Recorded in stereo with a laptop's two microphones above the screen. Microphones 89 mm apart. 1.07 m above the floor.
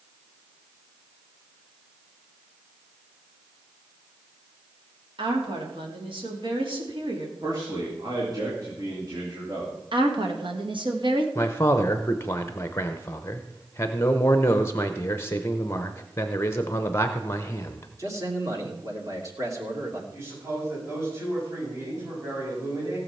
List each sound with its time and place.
5.2 s a woman speaking: 70° right (ahead or behind), 3 m
7.4 s a man speaking: 50° right (ahead or behind), 2.5 m
9.9 s a woman speaking: 65° right (ahead or behind), 1.7 m
11.3 s a man speaking: 30° left (ahead or behind), 0.7 m
18.0 s a man speaking: 35° right (ahead or behind), 2.5 m
20.1 s a man speaking: 30° right (ahead or behind), 6.5 m